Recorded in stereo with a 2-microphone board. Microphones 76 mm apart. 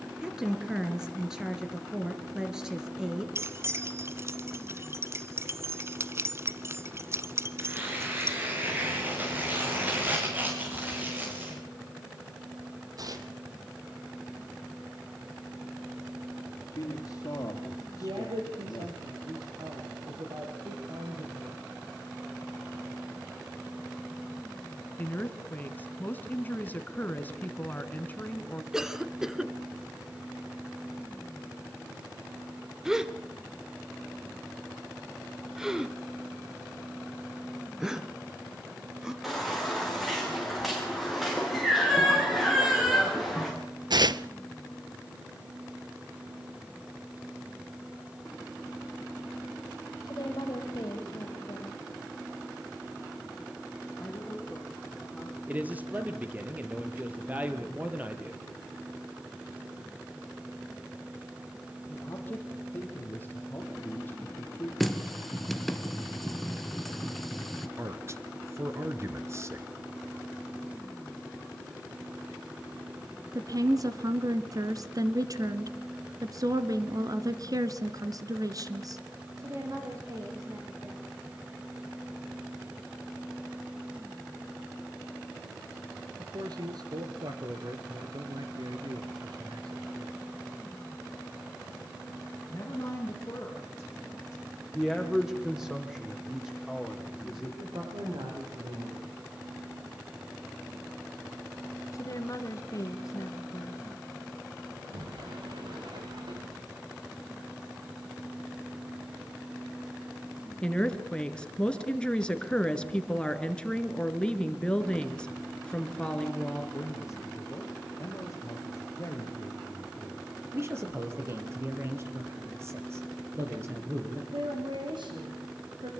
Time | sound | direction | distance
0.2 | a woman speaking | 10° right (ahead or behind) | 2.5 m
3.4 | keys jangling | 35° right (ahead or behind) | 0.9 m
7.6 | tearing paper | 20° right (ahead or behind) | 9 m
13.0 | tearing paper | 55° right (ahead or behind) | 2.5 m
16.6 | a man speaking | 40° left (ahead or behind) | 3 m
18.0 | a man speaking | 75° right (ahead or behind) | 5.5 m
25.0 | a woman speaking | 25° left (ahead or behind) | 1.9 m
28.7 | a cough | 10° right (ahead or behind) | 2 m
32.9 | a gasp | 5° right (ahead or behind) | 1.6 m
39.2 | a baby crying | centre (ahead or behind) | 8 m
43.9 | tearing paper | 65° right (ahead or behind) | 0.8 m
50.0 | a woman speaking | 55° left (ahead or behind) | 5 m
54.0 | a woman speaking | 15° left (ahead or behind) | 5.5 m
55.5 | a man speaking | 20° right (ahead or behind) | 3 m
61.9 | a man speaking | 25° left (ahead or behind) | 4.5 m
64.8 | a running tap | centre (ahead or behind) | 2 m
67.8 | a man speaking | 35° right (ahead or behind) | 2 m
73.3 | a woman speaking | 50° right (ahead or behind) | 1.8 m
79.4 | a woman speaking | 40° right (ahead or behind) | 8.5 m
86.2 | a man speaking | 60° right (ahead or behind) | 2.5 m
92.5 | a woman speaking | 25° left (ahead or behind) | 8.5 m
94.8 | a man speaking | 5° right (ahead or behind) | 6 m
97.6 | a woman speaking | 70° right (ahead or behind) | 7 m
101.9 | a woman speaking | 45° left (ahead or behind) | 1.9 m
104.7 | a sliding door | 80° right | 7.5 m
110.6 | a woman speaking | 10° left (ahead or behind) | 2.5 m
116.7 | a man speaking | 40° left (ahead or behind) | 4 m
120.5 | a man speaking | 35° right (ahead or behind) | 3.5 m
124.3 | a woman speaking | 80° right | 7.5 m